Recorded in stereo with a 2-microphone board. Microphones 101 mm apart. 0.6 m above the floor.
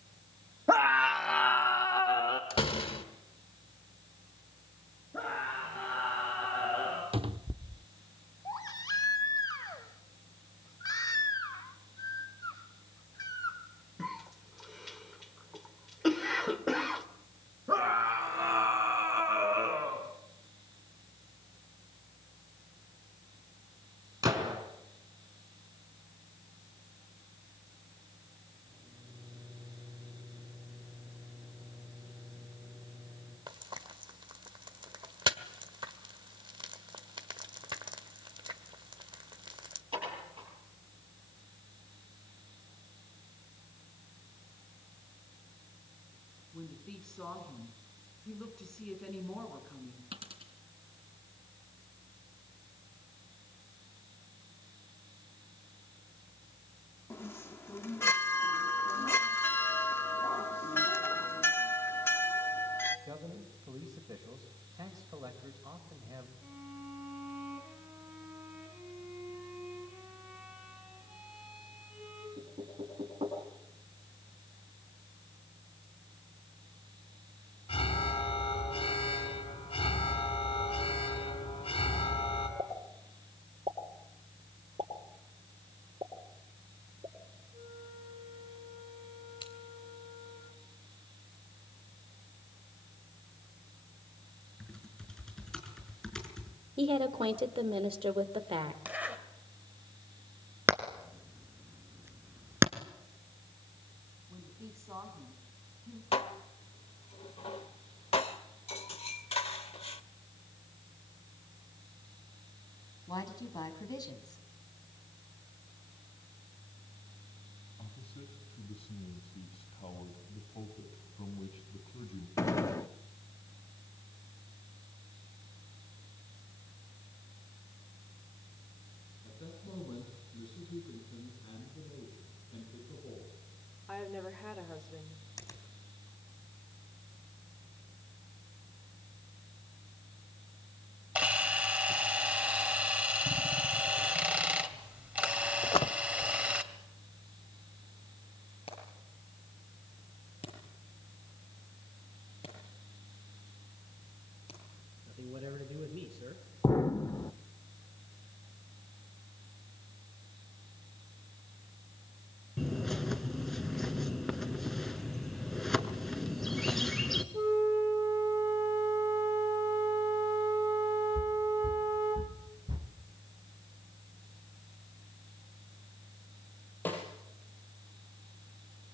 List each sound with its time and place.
0.7 s a scream: 35° right (ahead or behind), 1.0 m; by 2.4 s 50° left (ahead or behind), 1.8 m
2.5 s a door slam: 65° left (ahead or behind), 1.6 m
5.1 s a scream: 15° left (ahead or behind), 7.5 m
7.1 s a cupboard door: 65° right (ahead or behind), 0.5 m
8.4 s a baby crying: 40° left (ahead or behind), 2 m
14.0 s a cough: centre (ahead or behind), 2.0 m
17.7 s a scream: 30° right (ahead or behind), 6 m
24.2 s a gunshot: 40° right (ahead or behind), 5.5 m
28.6 s a microwave: 25° right (ahead or behind), 9 m
33.5 s frying: 55° right (ahead or behind), 1.3 m
39.9 s dishes clattering: 60° right (ahead or behind), 9 m
46.5 s a woman speaking: 5° left (ahead or behind), 6 m
50.1 s a dropped coin: 70° right (ahead or behind), 2.5 m
57.1 s a chime: 25° left (ahead or behind), 1.3 m
63.1 s a man speaking: 40° right (ahead or behind), 3.5 m
66.4 s a violin: 10° right (ahead or behind), 9 m
72.4 s knocking: 80° right, 6.5 m
77.7 s an alarm: 70° left (ahead or behind), 6 m
82.6 s a pop: 80° right, 7.5 m
87.5 s a flute: 80° right, 7.5 m
89.4 s scissors: 55° left (ahead or behind), 3.5 m
94.6 s typing on a keyboard: 5° left (ahead or behind), 5.5 m
96.8 s a woman speaking: 65° right (ahead or behind), 2.0 m
98.8 s a zipper: 15° right (ahead or behind), 2.5 m
100.7 s hammering: 25° right (ahead or behind), 1.7 m
104.3 s a woman speaking: 30° right (ahead or behind), 5 m
106.1 s dishes clattering: 80° left, 1.2 m
113.1 s a woman speaking: 40° left (ahead or behind), 4 m
117.8 s a man speaking: 80° left, 3.5 m
122.4 s a gunshot: 30° left (ahead or behind), 1.1 m
129.2 s a man speaking: 60° left (ahead or behind), 7.5 m
133.9 s a woman speaking: 5° right (ahead or behind), 2 m
135.4 s a finger snap: 35° left (ahead or behind), 3.5 m
141.2 s a camera shutter: 15° right (ahead or behind), 2 m
145.6 s a splash: 65° left (ahead or behind), 0.6 m
148.7 s hammering: 80° left, 9 m
155.1 s a man speaking: 80° right, 7 m
156.6 s an explosion: 35° left (ahead or behind), 0.8 m
162.6 s a bird: 5° left (ahead or behind), 1.9 m
167.3 s a flute: 25° right (ahead or behind), 6.5 m
171.2 s footsteps: 55° right (ahead or behind), 5.5 m; by 172.9 s 50° right (ahead or behind), 3.5 m
176.8 s a snare drum: 20° left (ahead or behind), 7.5 m